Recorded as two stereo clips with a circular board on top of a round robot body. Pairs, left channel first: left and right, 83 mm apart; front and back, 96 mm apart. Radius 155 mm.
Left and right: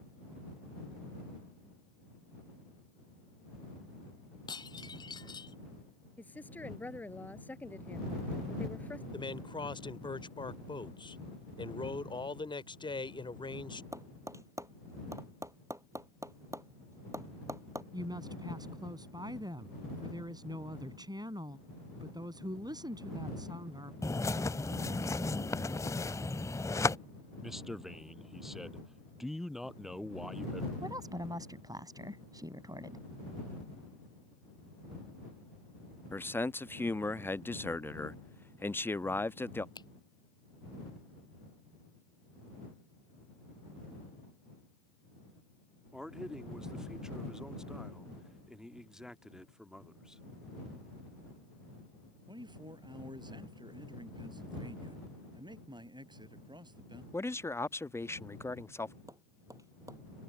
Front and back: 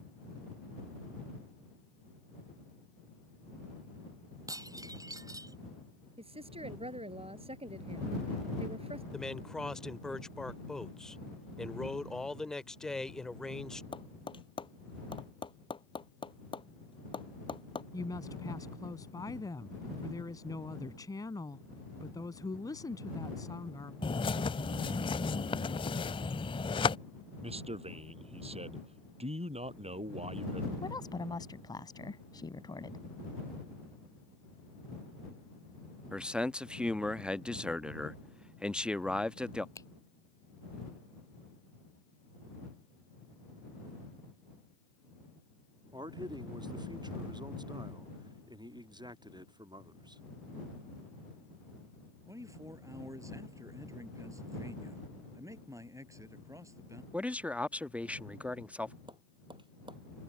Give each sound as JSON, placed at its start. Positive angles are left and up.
{"t": 4.5, "sound": "dishes clattering", "azimuth_deg": 125}
{"t": 6.2, "sound": "a woman speaking", "azimuth_deg": 160}
{"t": 9.1, "sound": "a man speaking", "azimuth_deg": 85}
{"t": 13.9, "sound": "tapping", "azimuth_deg": -35}
{"t": 17.9, "sound": "a woman speaking", "azimuth_deg": -55}
{"t": 24.0, "sound": "a bird", "azimuth_deg": 35}
{"t": 27.4, "sound": "a man speaking", "azimuth_deg": -175}
{"t": 30.8, "sound": "a woman speaking", "azimuth_deg": -50}
{"t": 36.1, "sound": "a man speaking", "azimuth_deg": 110}
{"t": 39.8, "sound": "a finger snap", "azimuth_deg": 60}
{"t": 45.9, "sound": "a man speaking", "azimuth_deg": -170}
{"t": 52.3, "sound": "a man speaking", "azimuth_deg": -120}
{"t": 57.1, "sound": "a man speaking", "azimuth_deg": 115}
{"t": 59.1, "sound": "tapping", "azimuth_deg": -140}